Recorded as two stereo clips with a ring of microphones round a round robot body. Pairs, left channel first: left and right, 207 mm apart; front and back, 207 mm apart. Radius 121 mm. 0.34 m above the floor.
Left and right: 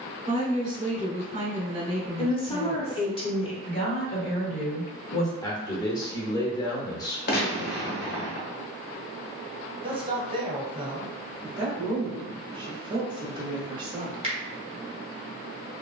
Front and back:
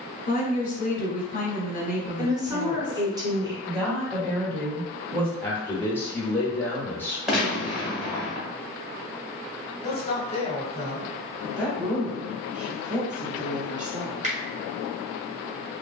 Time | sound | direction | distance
0.3 | a woman speaking | 35° right | 1.3 m
2.2 | a woman speaking | 125° left | 1.0 m
3.6 | a woman speaking | 125° left | 1.7 m
5.4 | a man speaking | 60° left | 0.8 m
7.3 | a gunshot | 90° left | 1.0 m
9.8 | a man speaking | 40° right | 1.2 m
11.4 | a woman speaking | 145° right | 1.2 m
14.2 | a finger snap | 140° right | 1.4 m